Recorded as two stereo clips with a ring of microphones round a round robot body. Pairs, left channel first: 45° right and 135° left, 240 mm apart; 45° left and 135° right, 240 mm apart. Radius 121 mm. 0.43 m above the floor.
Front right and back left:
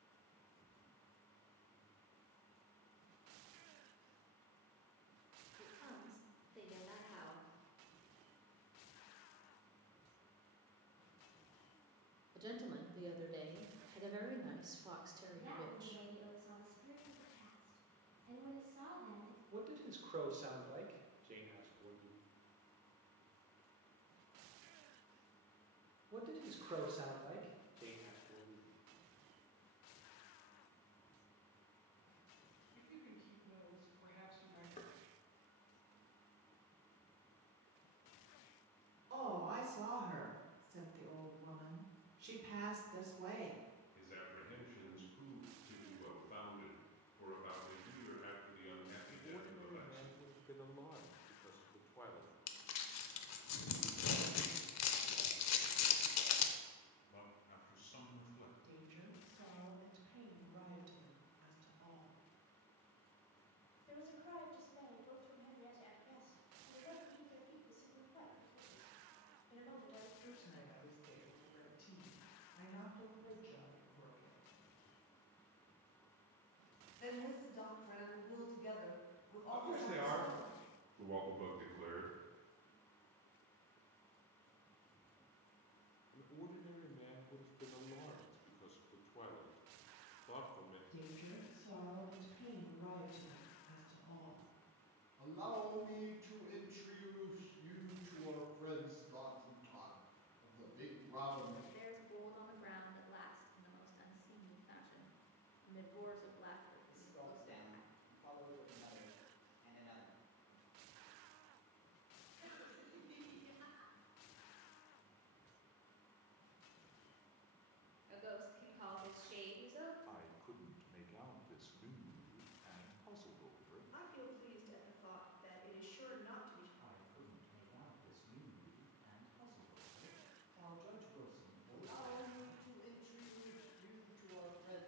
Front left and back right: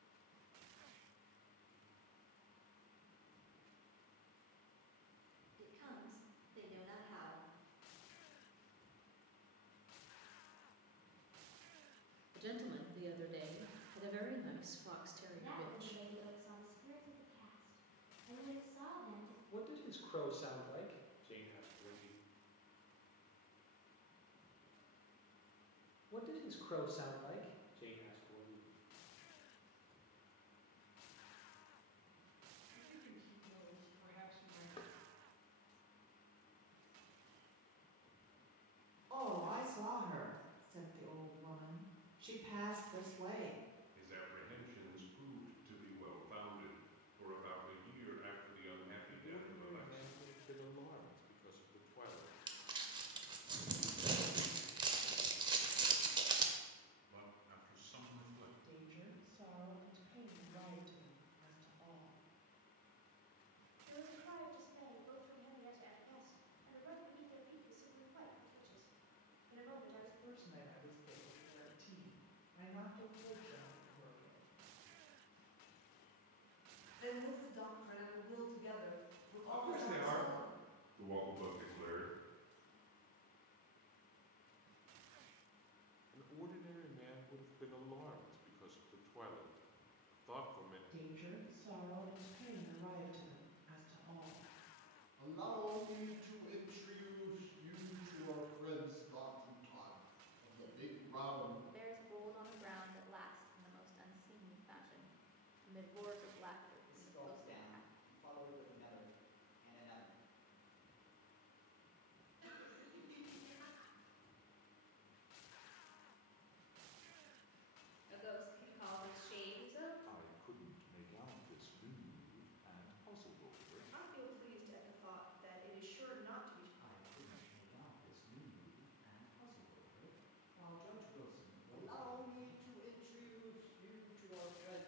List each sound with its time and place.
5.6 s a woman speaking: 140° right, 1.1 m
12.3 s a woman speaking: 155° right, 1.0 m
15.4 s a woman speaking: 170° right, 3 m
19.5 s a man speaking: 95° left, 1.1 m
26.1 s a man speaking: 85° left, 1.0 m
32.7 s a woman speaking: 90° right, 3 m
34.8 s knocking: 5° right, 0.7 m
39.1 s a woman speaking: 165° left, 1.7 m
44.0 s a man speaking: 90° right, 2.5 m
49.1 s a man speaking: 30° left, 0.9 m
52.5 s crumpling: 65° right, 0.6 m
57.1 s a man speaking: 95° right, 1.6 m
58.6 s a woman speaking: 155° left, 1.9 m
63.9 s a woman speaking: 110° right, 2 m
70.2 s a woman speaking: 15° right, 1.8 m
77.0 s a woman speaking: 10° left, 2.5 m
79.5 s a man speaking: straight behind, 3 m
86.1 s a man speaking: 45° right, 0.9 m
90.9 s a woman speaking: 80° right, 2.5 m
95.2 s a man speaking: 145° right, 3.5 m
101.6 s a woman speaking: 50° right, 1.0 m
106.9 s a man speaking: straight ahead, 1.5 m
112.4 s laughter: 160° right, 3 m
118.1 s a woman speaking: 90° left, 1.5 m
120.1 s a man speaking: 40° left, 0.8 m
123.9 s a woman speaking: 90° right, 1.6 m
126.8 s a man speaking: 80° left, 1.6 m
131.7 s a man speaking: 40° right, 1.7 m